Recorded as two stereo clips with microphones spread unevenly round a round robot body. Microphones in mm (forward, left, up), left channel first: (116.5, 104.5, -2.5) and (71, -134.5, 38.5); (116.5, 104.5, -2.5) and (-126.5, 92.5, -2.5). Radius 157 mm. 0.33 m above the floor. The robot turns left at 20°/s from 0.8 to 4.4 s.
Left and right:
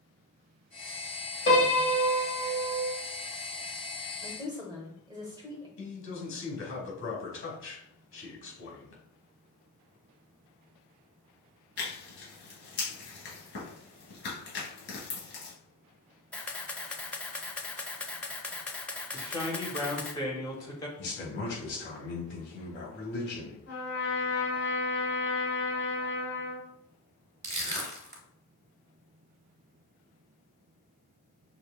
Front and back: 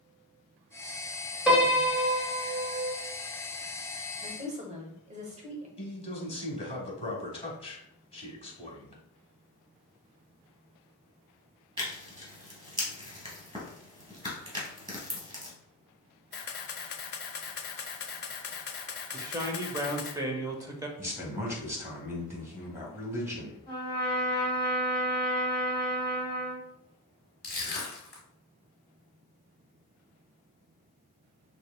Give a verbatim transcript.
Methuselah is a street. He doesn't seem to have the proper touch, she explained. The shiny brown spaniel took up. He spent much of his time in thinking about religion.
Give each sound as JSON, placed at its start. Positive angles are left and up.
{"t": 1.5, "sound": "a piano", "azimuth_deg": 100, "distance_m": 1.5}
{"t": 4.2, "sound": "a woman speaking", "azimuth_deg": -175, "distance_m": 1.0}
{"t": 5.8, "sound": "a man speaking", "azimuth_deg": 65, "distance_m": 2.0}
{"t": 11.8, "sound": "tearing paper", "azimuth_deg": 115, "distance_m": 2.0}
{"t": 16.3, "sound": "a camera shutter", "azimuth_deg": 10, "distance_m": 0.6}
{"t": 19.1, "sound": "a man speaking", "azimuth_deg": 120, "distance_m": 0.9}
{"t": 21.0, "sound": "a man speaking", "azimuth_deg": 105, "distance_m": 2.0}
{"t": 23.7, "sound": "a trumpet", "azimuth_deg": 70, "distance_m": 2.5}
{"t": 27.4, "sound": "crushing", "azimuth_deg": -50, "distance_m": 1.7}